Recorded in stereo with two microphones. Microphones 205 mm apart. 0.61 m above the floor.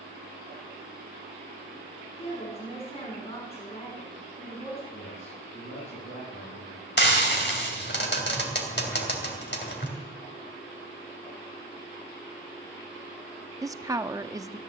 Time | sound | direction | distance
2.2 | a woman speaking | 30° left (ahead or behind) | 7.5 m
4.9 | a man speaking | 85° left | 7.5 m
7.0 | frying | 60° left (ahead or behind) | 2.5 m
13.6 | a woman speaking | 15° right (ahead or behind) | 0.6 m